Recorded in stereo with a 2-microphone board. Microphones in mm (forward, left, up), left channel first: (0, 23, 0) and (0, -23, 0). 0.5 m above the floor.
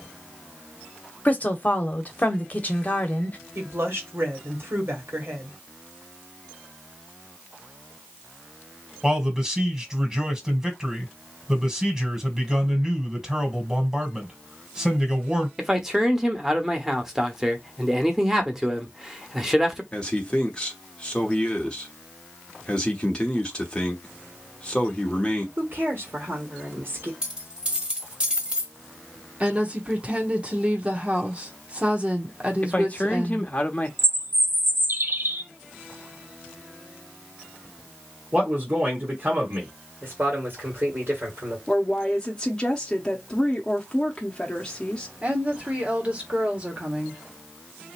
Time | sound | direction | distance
1.2 | a woman speaking | 35° left (ahead or behind) | 1.0 m
3.5 | a woman speaking | 65° right (ahead or behind) | 1.7 m
9.0 | a man speaking | 15° right (ahead or behind) | 2 m
15.6 | a man speaking | 10° right (ahead or behind) | 1.1 m
19.9 | a man speaking | 20° left (ahead or behind) | 1.0 m
25.6 | a woman speaking | 55° right (ahead or behind) | 1.9 m
27.2 | a dropped coin | 25° right (ahead or behind) | 1.4 m
29.4 | a woman speaking | 30° right (ahead or behind) | 0.9 m
32.6 | a man speaking | 35° left (ahead or behind) | 0.9 m
34.0 | a bird | 60° right (ahead or behind) | 0.7 m
38.3 | a man speaking | 40° right (ahead or behind) | 1.5 m
40.0 | a man speaking | 50° right (ahead or behind) | 2.0 m
41.7 | a woman speaking | 15° left (ahead or behind) | 0.8 m
45.2 | a woman speaking | 30° right (ahead or behind) | 1.8 m